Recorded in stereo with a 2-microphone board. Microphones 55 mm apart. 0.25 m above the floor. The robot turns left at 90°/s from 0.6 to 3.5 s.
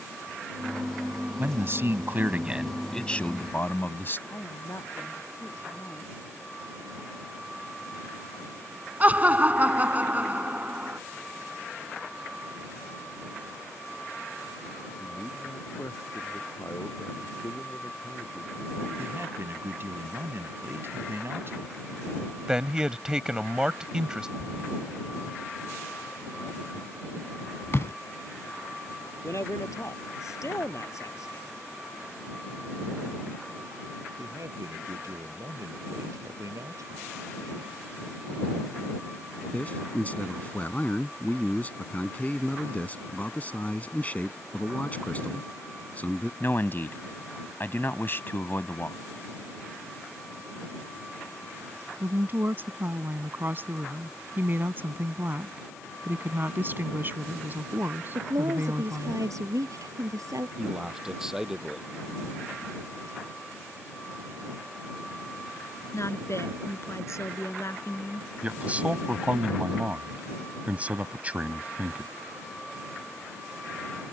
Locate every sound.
1.4 s a man speaking: 55° right; by 4.2 s 115° left
4.3 s a woman speaking: 65° left (ahead or behind)
9.0 s laughter: 30° right (ahead or behind)
15.0 s a man speaking: 60° left (ahead or behind)
19.0 s a man speaking: 45° right (ahead or behind)
22.5 s a man speaking: 15° right (ahead or behind)
24.4 s a thud: 55° left (ahead or behind)
29.2 s a man speaking: 65° left (ahead or behind)
34.2 s a man speaking: 70° right (ahead or behind)
39.5 s a man speaking: 25° left (ahead or behind)
46.4 s a man speaking: 40° left (ahead or behind)
52.0 s a woman speaking: 40° right (ahead or behind)
58.1 s a woman speaking: 75° right (ahead or behind)
60.6 s a man speaking: 10° right (ahead or behind)
65.9 s a woman speaking: 60° left (ahead or behind)
68.4 s a man speaking: 25° right (ahead or behind)